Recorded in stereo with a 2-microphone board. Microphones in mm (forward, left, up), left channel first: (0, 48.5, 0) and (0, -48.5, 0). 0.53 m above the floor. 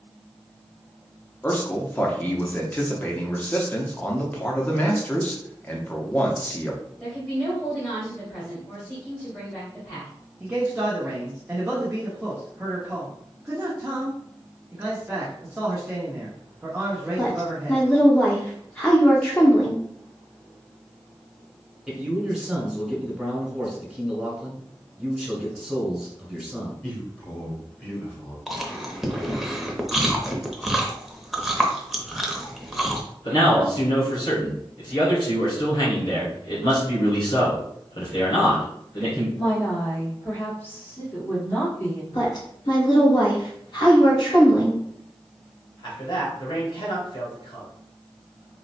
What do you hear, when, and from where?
1.4 s a man speaking: 20° left (ahead or behind), 0.7 m
7.0 s a woman speaking: 15° left (ahead or behind), 1.8 m
10.4 s a man speaking: 15° right (ahead or behind), 0.9 m
17.2 s a woman speaking: 10° left (ahead or behind), 0.7 m
21.9 s a man speaking: 10° right (ahead or behind), 1.4 m
26.8 s a man speaking: 15° left (ahead or behind), 1.8 m
28.5 s chewing: centre (ahead or behind), 0.7 m
33.2 s a man speaking: 50° left (ahead or behind), 2.0 m
39.4 s a woman speaking: 20° left (ahead or behind), 1.6 m
42.1 s a woman speaking: 55° left (ahead or behind), 1.9 m
45.8 s a man speaking: 55° left (ahead or behind), 1.7 m